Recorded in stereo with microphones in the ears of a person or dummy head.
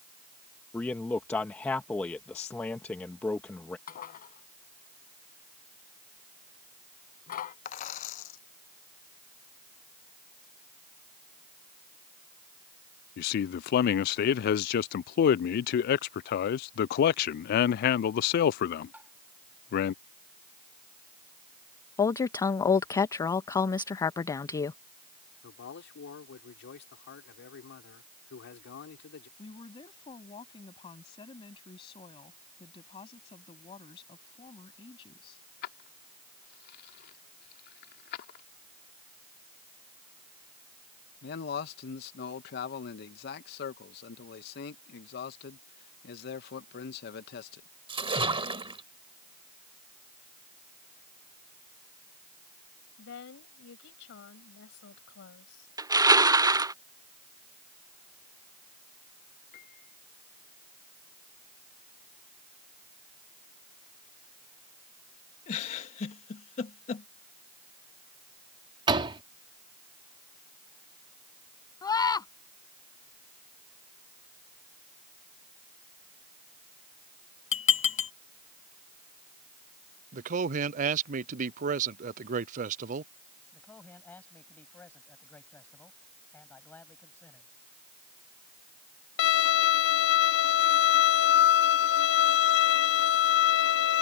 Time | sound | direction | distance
0.7 | a man speaking | 10° left (ahead or behind) | ?
3.9 | dishes clattering | 55° left (ahead or behind) | ?
7.7 | a dropped coin | 45° left (ahead or behind) | ?
13.2 | a man speaking | 55° left (ahead or behind) | ?
18.9 | tapping | 10° right (ahead or behind) | ?
22.0 | a woman speaking | 25° left (ahead or behind) | ?
25.4 | a man speaking | 75° left (ahead or behind) | ?
29.4 | a woman speaking | 30° left (ahead or behind) | ?
35.6 | keys jangling | 65° left (ahead or behind) | ?
41.2 | a man speaking | 60° left (ahead or behind) | ?
47.9 | a splash | 30° right (ahead or behind) | ?
53.0 | a woman speaking | 80° left | ?
55.8 | crushing | 20° right (ahead or behind) | ?
59.5 | a piano | 65° left (ahead or behind) | ?
65.5 | a giggle | 40° left (ahead or behind) | ?
68.9 | a door slam | 30° right (ahead or behind) | ?
71.8 | a scream | 25° left (ahead or behind) | ?
77.5 | dishes clattering | 40° left (ahead or behind) | ?
80.1 | a man speaking | 45° right (ahead or behind) | ?
83.5 | a man speaking | 15° left (ahead or behind) | ?
89.2 | a violin | 70° left (ahead or behind) | ?